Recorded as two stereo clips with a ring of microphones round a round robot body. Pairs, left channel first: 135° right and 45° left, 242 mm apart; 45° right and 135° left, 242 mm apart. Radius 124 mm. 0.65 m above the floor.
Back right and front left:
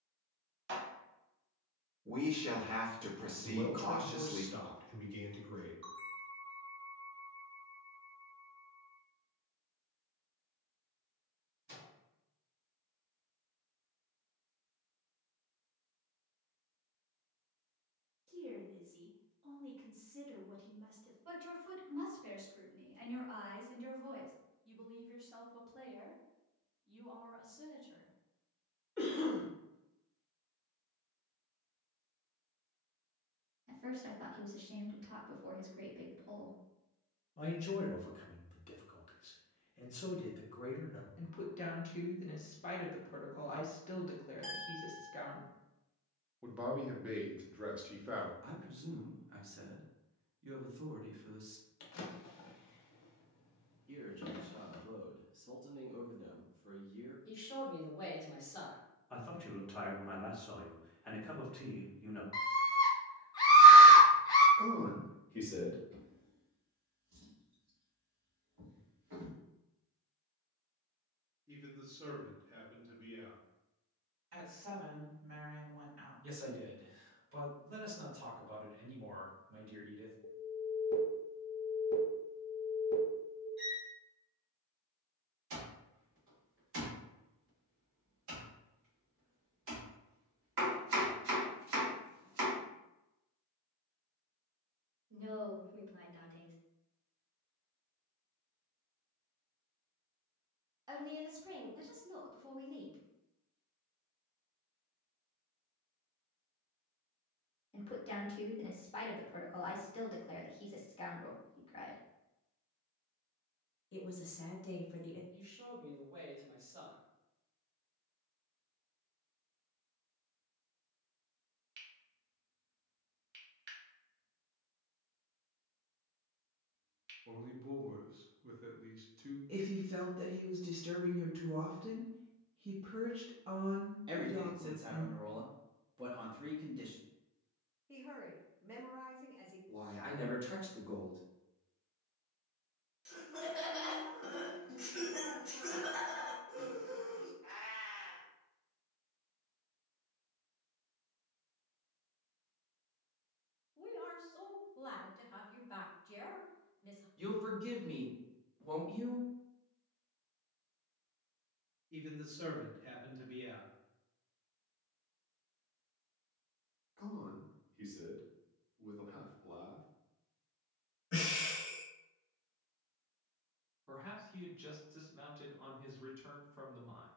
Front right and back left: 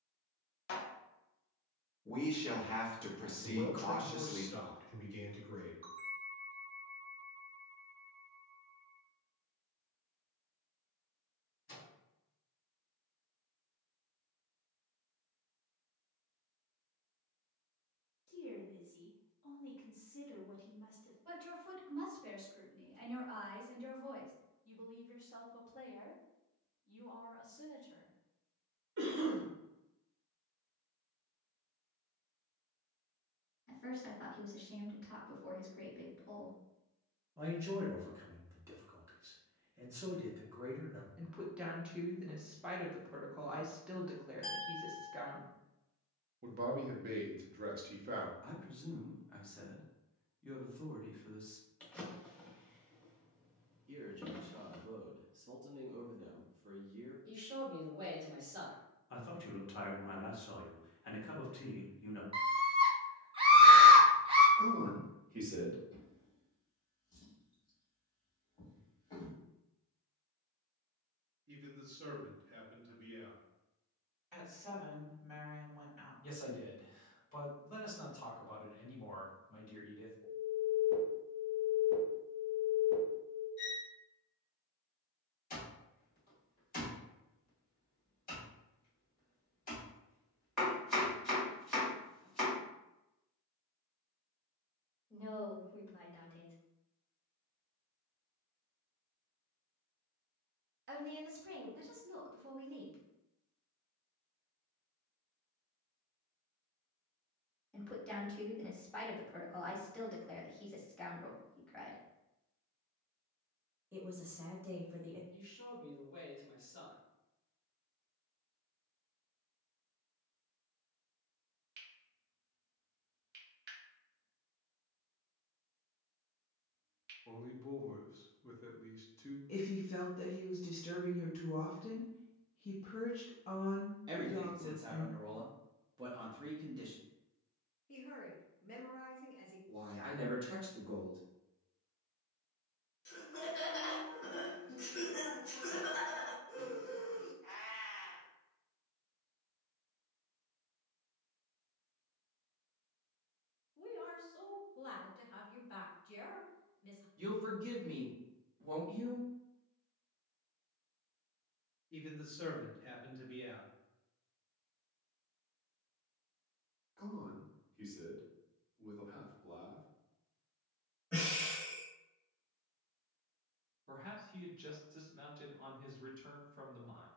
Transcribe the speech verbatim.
We shall have to The proceed well-trained horse cautiously. stopped and began to graze. Dear Lizzie, only consider what he must have. But your foot must bear scrutiny, and your eyes, and your voice. You believe yourself a player? You are a senator. At first I thought he was ashamed to talk before his great big pole. I enjoyed overcoming the difficulties, and so did the greater number. And put down tooth, and in spite of the protocol, I still declare that he's a scum. When Bobby had bathed and dressed, he found. I presume, I said, you have authority for this. Here Jack Shaw abode, sultaning over them for a year. He showed me the way to my son. I thought you looked tired when I last saw you, and a cup of tea, you know. Go on, he said. Even the servant happened to be out. At seven, Marion went out. Yes, I did. But let us not talk about it anymore, my dear Edith. No, replied Dantes. Only in the spring. Let us look before we leap. And put down tooth, and in spite of the protocol, I still declare that he's a scoundrel, he cried. It was a sad day for the... He showed me the way to my son. Only boys with at least two... If he felt that he was disturbing him too often, he perched on Everything, said Savonarola, but on three conditions. He hurried, memorizing as he... Why, I never touched the gold. We are so glad to have you back, dear. Miss... You'll forgive me, won't you? Even the servant happened to be out. Go on, he said, with a half laugh. Perhaps he had just dismounted on his return from the mine.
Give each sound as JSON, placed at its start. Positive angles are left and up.
{"t": 0.7, "sound": "dishes clattering", "azimuth_deg": 0, "distance_m": 0.5}
{"t": 2.0, "sound": "a man speaking", "azimuth_deg": 0, "distance_m": 0.8}
{"t": 3.4, "sound": "a man speaking", "azimuth_deg": -5, "distance_m": 1.9}
{"t": 5.8, "sound": "a bell", "azimuth_deg": 80, "distance_m": 0.5}
{"t": 11.7, "sound": "a microwave", "azimuth_deg": 0, "distance_m": 1.9}
{"t": 18.3, "sound": "a woman speaking", "azimuth_deg": -10, "distance_m": 0.7}
{"t": 21.2, "sound": "a woman speaking", "azimuth_deg": 40, "distance_m": 1.6}
{"t": 24.6, "sound": "a woman speaking", "azimuth_deg": -40, "distance_m": 1.0}
{"t": 29.0, "sound": "a cough", "azimuth_deg": 140, "distance_m": 0.7}
{"t": 33.7, "sound": "a woman speaking", "azimuth_deg": -10, "distance_m": 1.6}
{"t": 37.4, "sound": "a man speaking", "azimuth_deg": -155, "distance_m": 0.6}
{"t": 41.2, "sound": "a woman speaking", "azimuth_deg": -145, "distance_m": 0.7}
{"t": 44.4, "sound": "a clink", "azimuth_deg": 0, "distance_m": 1.8}
{"t": 46.4, "sound": "a man speaking", "azimuth_deg": 125, "distance_m": 0.6}
{"t": 48.4, "sound": "a man speaking", "azimuth_deg": 40, "distance_m": 0.7}
{"t": 51.8, "sound": "a drawer", "azimuth_deg": -130, "distance_m": 0.6}
{"t": 53.9, "sound": "a man speaking", "azimuth_deg": 90, "distance_m": 1.1}
{"t": 57.2, "sound": "a man speaking", "azimuth_deg": 175, "distance_m": 1.2}
{"t": 59.1, "sound": "a man speaking", "azimuth_deg": -50, "distance_m": 0.9}
{"t": 62.3, "sound": "a scream", "azimuth_deg": 170, "distance_m": 0.7}
{"t": 64.6, "sound": "a man speaking", "azimuth_deg": 150, "distance_m": 1.0}
{"t": 65.9, "sound": "a drawer", "azimuth_deg": 30, "distance_m": 1.1}
{"t": 71.5, "sound": "a man speaking", "azimuth_deg": 120, "distance_m": 0.7}
{"t": 74.3, "sound": "a woman speaking", "azimuth_deg": 45, "distance_m": 1.6}
{"t": 76.2, "sound": "a man speaking", "azimuth_deg": 15, "distance_m": 1.7}
{"t": 80.2, "sound": "an alarm", "azimuth_deg": 170, "distance_m": 1.5}
{"t": 83.6, "sound": "a violin", "azimuth_deg": -40, "distance_m": 1.4}
{"t": 85.5, "sound": "an alarm clock", "azimuth_deg": 10, "distance_m": 1.2}
{"t": 90.6, "sound": "chopping", "azimuth_deg": 45, "distance_m": 1.6}
{"t": 95.1, "sound": "a woman speaking", "azimuth_deg": 35, "distance_m": 1.6}
{"t": 100.9, "sound": "a woman speaking", "azimuth_deg": 110, "distance_m": 0.6}
{"t": 107.7, "sound": "a woman speaking", "azimuth_deg": -125, "distance_m": 0.9}
{"t": 113.9, "sound": "a woman speaking", "azimuth_deg": -150, "distance_m": 0.8}
{"t": 115.3, "sound": "a man speaking", "azimuth_deg": -5, "distance_m": 1.3}
{"t": 121.8, "sound": "cutlery clinking", "azimuth_deg": 90, "distance_m": 0.6}
{"t": 127.3, "sound": "a man speaking", "azimuth_deg": 30, "distance_m": 0.6}
{"t": 129.5, "sound": "a woman speaking", "azimuth_deg": -5, "distance_m": 0.6}
{"t": 134.1, "sound": "a man speaking", "azimuth_deg": 90, "distance_m": 0.5}
{"t": 137.9, "sound": "a woman speaking", "azimuth_deg": -30, "distance_m": 0.9}
{"t": 139.7, "sound": "a man speaking", "azimuth_deg": 160, "distance_m": 1.0}
{"t": 143.1, "sound": "laughter", "azimuth_deg": -40, "distance_m": 1.4}
{"t": 147.4, "sound": "a cat meowing", "azimuth_deg": 50, "distance_m": 1.5}
{"t": 153.8, "sound": "a woman speaking", "azimuth_deg": -60, "distance_m": 1.0}
{"t": 157.2, "sound": "a woman speaking", "azimuth_deg": 135, "distance_m": 1.1}
{"t": 161.9, "sound": "a man speaking", "azimuth_deg": 35, "distance_m": 1.0}
{"t": 167.0, "sound": "a man speaking", "azimuth_deg": 45, "distance_m": 1.6}
{"t": 171.1, "sound": "breathing", "azimuth_deg": -130, "distance_m": 0.8}
{"t": 173.9, "sound": "a man speaking", "azimuth_deg": 120, "distance_m": 1.2}